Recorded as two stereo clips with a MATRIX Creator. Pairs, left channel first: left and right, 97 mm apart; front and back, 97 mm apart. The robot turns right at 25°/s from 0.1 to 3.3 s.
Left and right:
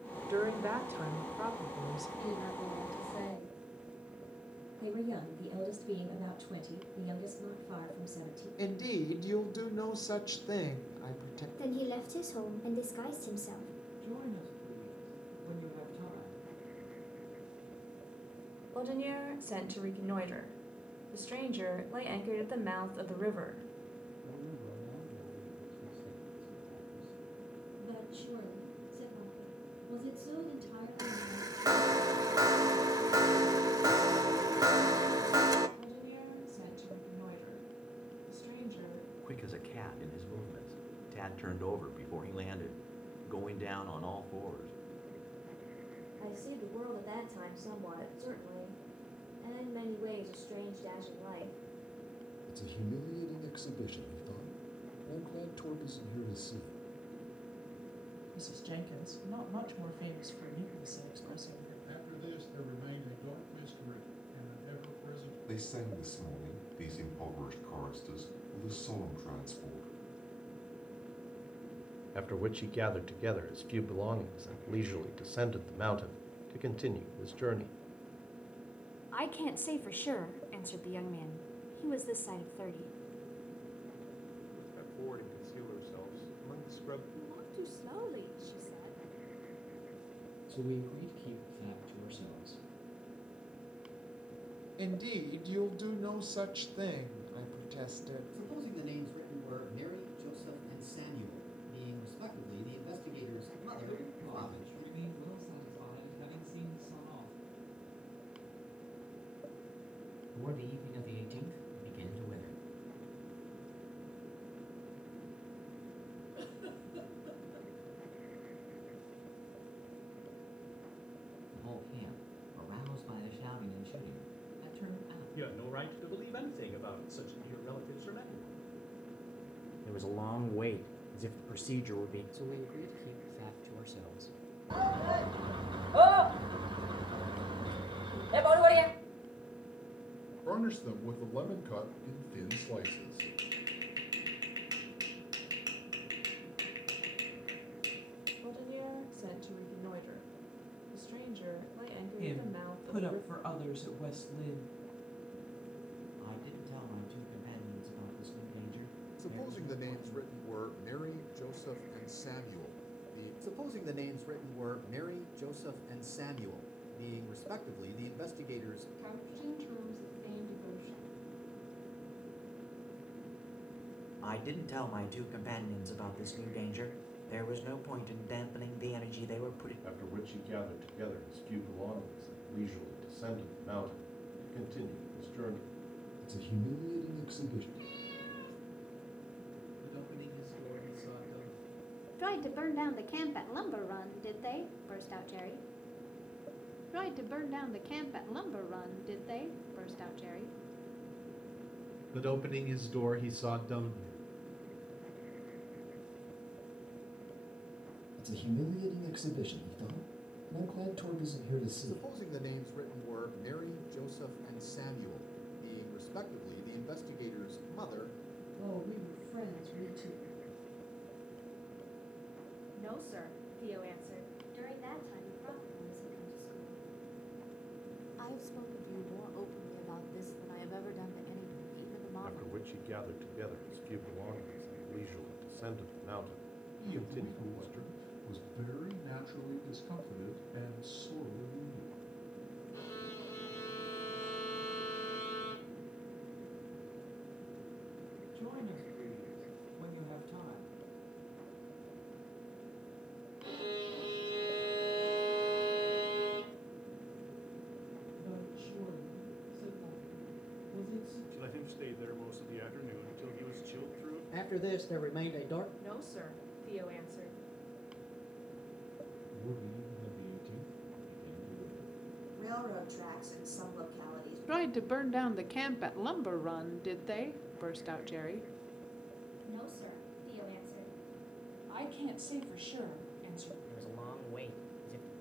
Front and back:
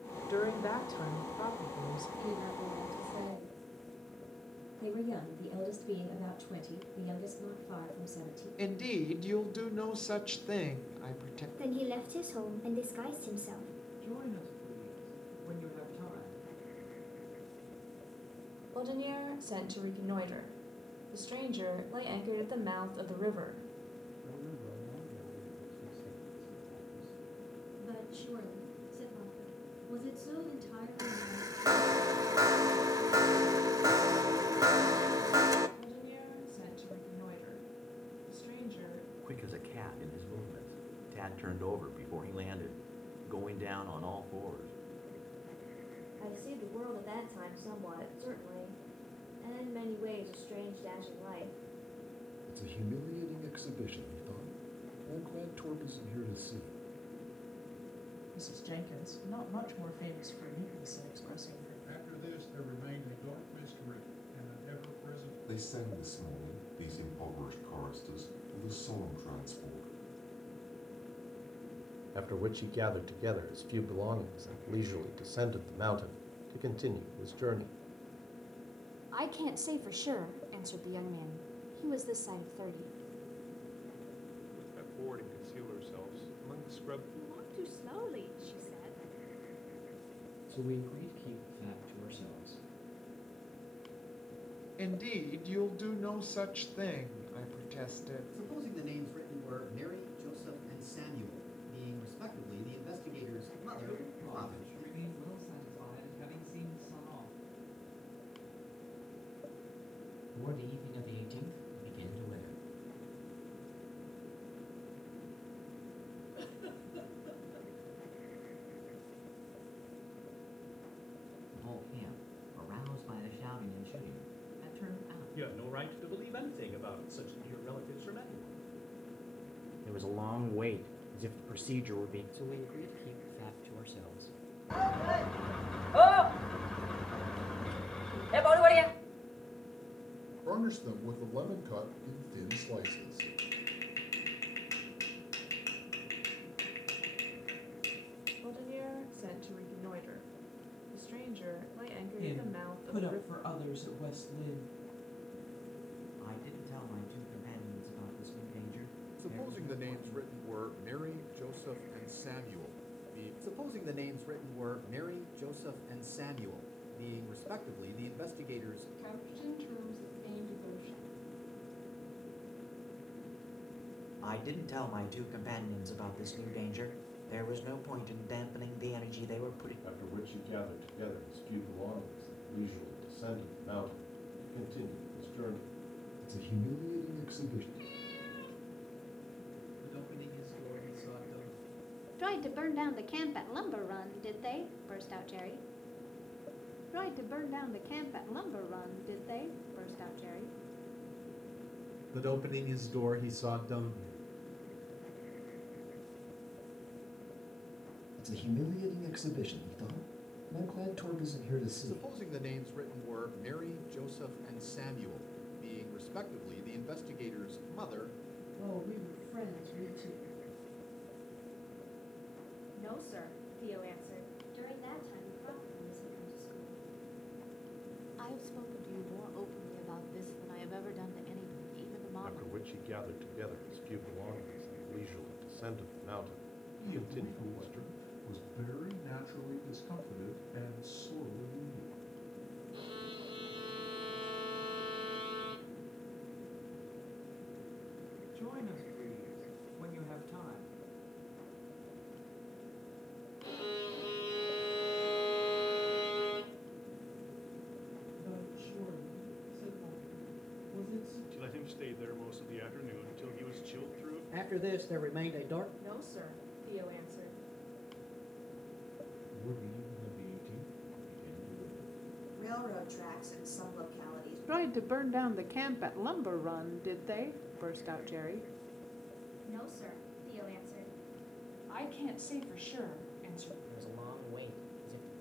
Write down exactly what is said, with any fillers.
During that time of propagoes, he had little to say. They were young, the eldest being about twenty, the youngest not far from seventy. Indeed, you'll do no such thing, I protest. Then he left his home and disguised himself. Join us, please, when you have time. Baudinière sent to reconnoiter. The stranger lay anchored at the mouth of the river. But surely, said Arthur, was it so entirely Baudinière sent to reconnoiter. The stranger, quick as a cat in his movements, Tad turned over before he landed, going down on all fours. I see the world at that time somewhat, certainly, and in many ways a strange, dashing life. It's a humiliating exhibition, he thought. I'm glad Torp isn't here to see. Missus Jenkins, not much more famous for neatness in expressing. After this, there remained a dark mystery and an ever-present. They sang this morning, these impoverished choristers, with a solemn transport. After which he gathered together his few belongings and leisurely descended the mountain to continue his journey. I can't say for sure, answered the young man. He was this side of thirty. We step forward and conceal ourselves among the scrub. You walk too slowly, she said. So we agreed to keep that to ourselves. Indeed, you'll do no such thing, I protested. Supposing the names written were Mary, Joseph, and Samuel, being respectively the investigator's mother and father. Remain well satisfied, having seen the sun off. Toward the evening of the eighteenth, it began to weather. The whole camp, aroused by the shouting and shooting, had turned out. You have no right to believe anything about such near relatives from anyone. There was a long wait, as if the procedure were being. So we agreed to keep the fact to ourselves. Oh! Hey, Bodie, what are you? Garnish them with a lemon cut in thin slices. Baudinière sent to reconnoiter. The stranger lay anchored at the mouth of the river. Put up for others at West Lynn. I didn't tell my two companions about this new danger. Supposing the names written were Mary, Joseph, and Samuel. The Supposing the names written were Mary, Joseph, and Samuel, being respectively the investigators. Characters in terms of fame devotion. I didn't tell my two companions about this new danger. There was no point in dampening the energy they were putting. After which he gathered together his few belongings and leisurely descended the mountain and continued his journey. It's a humiliating exhibition. Opening his door, he saw them. Tried to burn down the camp at Lumber Run, did they? Burst out Jerry. Tried to burn down the camp at Lumber Run, did they? Burst out Jerry. But opening his door, he saw Duncan. It's a humiliating exhibition, he thought. I'm glad Torp isn't here to see. Supposing the names written were Mary, Joseph, and Samuel, being respectively the investigator's mother. Oh, we were friends, we too. No, sir, Theo answered. During that time, the prophet was come to school. I have spoken to you more openly about this than I have ever done to anyone, even the mama. After which he gathered together his few belongings and leisurely descended the mountain. He continued his journey. Was very naturally discomfited and sorely wounded. Join us, please, when you have time. But surely, said Martin, was it? She let him stay there most of the afternoon until he was chilled through. After this, there remained a dark. No, sir, Theo answered. Railroad tracks in some localities. Tried to burn down the camp at Lumber Run, did they? Burst out Jerry. No, sir, Theo answered. I can't say for sure, answered. There was a long wait, as if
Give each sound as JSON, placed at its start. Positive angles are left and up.
{"t": 0.3, "sound": "a woman speaking", "azimuth_deg": -45, "distance_m": 1.3}
{"t": 2.2, "sound": "a woman speaking", "azimuth_deg": 145, "distance_m": 2.5}
{"t": 4.8, "sound": "a woman speaking", "azimuth_deg": -50, "distance_m": 5.0}
{"t": 8.6, "sound": "a woman speaking", "azimuth_deg": 80, "distance_m": 1.3}
{"t": 11.6, "sound": "a woman speaking", "azimuth_deg": 110, "distance_m": 1.4}
{"t": 14.0, "sound": "a man speaking", "azimuth_deg": -80, "distance_m": 5.5}
{"t": 18.8, "sound": "a woman speaking", "azimuth_deg": -155, "distance_m": 2.0}
{"t": 24.2, "sound": "a man speaking", "azimuth_deg": -100, "distance_m": 5.5}
{"t": 27.8, "sound": "a woman speaking", "azimuth_deg": -85, "distance_m": 4.5}
{"t": 31.0, "sound": "a chime", "azimuth_deg": -135, "distance_m": 0.8}
{"t": 35.8, "sound": "a woman speaking", "azimuth_deg": -40, "distance_m": 5.0}
{"t": 39.2, "sound": "a man speaking", "azimuth_deg": 150, "distance_m": 1.1}
{"t": 46.2, "sound": "a woman speaking", "azimuth_deg": -120, "distance_m": 1.5}
{"t": 52.5, "sound": "a man speaking", "azimuth_deg": 110, "distance_m": 1.5}
{"t": 58.4, "sound": "a woman speaking", "azimuth_deg": -55, "distance_m": 3.0}
{"t": 61.8, "sound": "a man speaking", "azimuth_deg": -60, "distance_m": 6.0}
{"t": 65.5, "sound": "a man speaking", "azimuth_deg": 10, "distance_m": 3.0}
{"t": 72.2, "sound": "a man speaking", "azimuth_deg": -165, "distance_m": 1.0}
{"t": 79.1, "sound": "a woman speaking", "azimuth_deg": 150, "distance_m": 1.0}
{"t": 84.6, "sound": "a man speaking", "azimuth_deg": 90, "distance_m": 1.3}
{"t": 87.1, "sound": "a woman speaking", "azimuth_deg": -105, "distance_m": 1.1}
{"t": 90.5, "sound": "a man speaking", "azimuth_deg": -70, "distance_m": 5.5}
{"t": 94.8, "sound": "a woman speaking", "azimuth_deg": -75, "distance_m": 1.4}
{"t": 98.3, "sound": "a man speaking", "azimuth_deg": -95, "distance_m": 5.0}
{"t": 103.8, "sound": "a man speaking", "azimuth_deg": -75, "distance_m": 4.5}
{"t": 110.3, "sound": "a man speaking", "azimuth_deg": -20, "distance_m": 3.5}
{"t": 116.3, "sound": "a giggle", "azimuth_deg": -50, "distance_m": 5.5}
{"t": 121.5, "sound": "a man speaking", "azimuth_deg": -105, "distance_m": 4.5}
{"t": 125.3, "sound": "a man speaking", "azimuth_deg": 50, "distance_m": 1.4}
{"t": 129.8, "sound": "a man speaking", "azimuth_deg": 120, "distance_m": 0.8}
{"t": 132.3, "sound": "a man speaking", "azimuth_deg": -60, "distance_m": 1.1}
{"t": 134.7, "sound": "a shout", "azimuth_deg": -85, "distance_m": 1.6}
{"t": 140.4, "sound": "a man speaking", "azimuth_deg": 160, "distance_m": 1.8}
{"t": 142.5, "sound": "a clap", "azimuth_deg": -50, "distance_m": 2.0}
{"t": 148.4, "sound": "a woman speaking", "azimuth_deg": -110, "distance_m": 1.4}
{"t": 152.2, "sound": "a woman speaking", "azimuth_deg": 5, "distance_m": 2.5}
{"t": 156.2, "sound": "a man speaking", "azimuth_deg": -65, "distance_m": 4.0}
{"t": 159.2, "sound": "a man speaking", "azimuth_deg": 120, "distance_m": 1.0}
{"t": 163.4, "sound": "a man speaking", "azimuth_deg": -130, "distance_m": 1.3}
{"t": 169.0, "sound": "a woman speaking", "azimuth_deg": -35, "distance_m": 4.0}
{"t": 174.2, "sound": "a man speaking", "azimuth_deg": 40, "distance_m": 1.9}
{"t": 179.8, "sound": "a man speaking", "azimuth_deg": -15, "distance_m": 3.0}
{"t": 186.2, "sound": "a man speaking", "azimuth_deg": -105, "distance_m": 3.5}
{"t": 187.8, "sound": "a cat meowing", "azimuth_deg": 45, "distance_m": 1.8}
{"t": 189.8, "sound": "a man speaking", "azimuth_deg": -60, "distance_m": 5.5}
{"t": 192.2, "sound": "a woman speaking", "azimuth_deg": 70, "distance_m": 1.4}
{"t": 196.9, "sound": "a woman speaking", "azimuth_deg": -15, "distance_m": 1.0}
{"t": 202.1, "sound": "a man speaking", "azimuth_deg": -155, "distance_m": 1.6}
{"t": 208.2, "sound": "a man speaking", "azimuth_deg": -95, "distance_m": 3.0}
{"t": 211.8, "sound": "a man speaking", "azimuth_deg": 80, "distance_m": 1.2}
{"t": 218.6, "sound": "a woman speaking", "azimuth_deg": -110, "distance_m": 2.5}
{"t": 222.8, "sound": "a woman speaking", "azimuth_deg": -45, "distance_m": 1.3}
{"t": 224.5, "sound": "a woman speaking", "azimuth_deg": -25, "distance_m": 4.0}
{"t": 228.2, "sound": "a woman speaking", "azimuth_deg": 70, "distance_m": 1.1}
{"t": 232.2, "sound": "a man speaking", "azimuth_deg": -120, "distance_m": 1.0}
{"t": 236.8, "sound": "a man speaking", "azimuth_deg": -55, "distance_m": 2.5}
{"t": 242.7, "sound": "a violin", "azimuth_deg": 150, "distance_m": 1.2}
{"t": 248.3, "sound": "a man speaking", "azimuth_deg": -90, "distance_m": 3.5}
{"t": 253.4, "sound": "a violin", "azimuth_deg": -55, "distance_m": 4.5}
{"t": 258.1, "sound": "a woman speaking", "azimuth_deg": -120, "distance_m": 3.0}
{"t": 261.3, "sound": "a man speaking", "azimuth_deg": -105, "distance_m": 1.2}
{"t": 264.3, "sound": "a man speaking", "azimuth_deg": 130, "distance_m": 1.2}
{"t": 265.8, "sound": "a woman speaking", "azimuth_deg": 180, "distance_m": 1.3}
{"t": 269.3, "sound": "a man speaking", "azimuth_deg": -65, "distance_m": 4.5}
{"t": 272.3, "sound": "a woman speaking", "azimuth_deg": -45, "distance_m": 6.0}
{"t": 274.5, "sound": "a woman speaking", "azimuth_deg": 175, "distance_m": 0.8}
{"t": 279.4, "sound": "a woman speaking", "azimuth_deg": -95, "distance_m": 4.0}
{"t": 281.7, "sound": "a woman speaking", "azimuth_deg": -75, "distance_m": 3.0}
{"t": 283.7, "sound": "a man speaking", "azimuth_deg": 165, "distance_m": 1.4}